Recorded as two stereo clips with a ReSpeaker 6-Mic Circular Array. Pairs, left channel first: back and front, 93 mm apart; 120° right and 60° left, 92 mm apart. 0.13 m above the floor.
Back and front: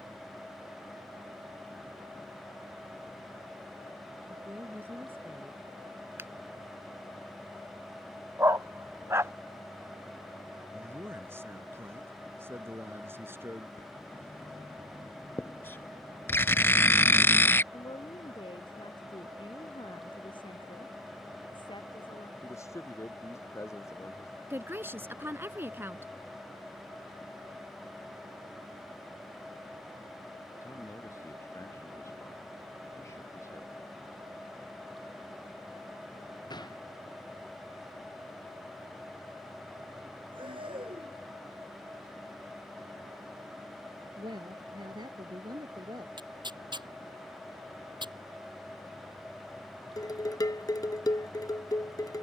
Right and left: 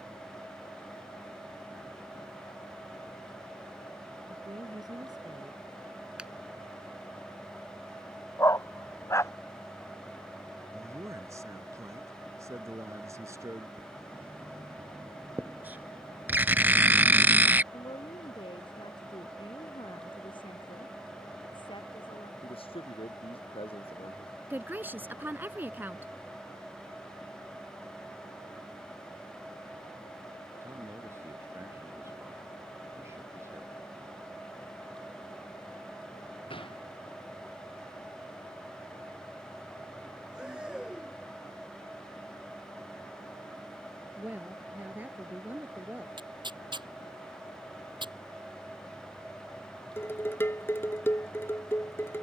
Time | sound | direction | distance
4.3 | a woman speaking | 55° left | ?
6.2 | a finger snap | 5° right | ?
8.4 | a dog barking | 60° right | ?
10.7 | a man speaking | 40° left | ?
13.8 | writing | 125° left | ?
17.7 | a woman speaking | 150° right | ?
22.4 | a man speaking | 125° right | ?
24.5 | a woman speaking | 25° left | ?
30.6 | a man speaking | 120° left | ?
36.5 | a gunshot | 140° right | ?
40.3 | breathing | 20° right | ?
44.2 | a woman speaking | 5° right | ?
46.2 | tearing paper | 30° left | ?
50.0 | dishes clattering | 170° right | ?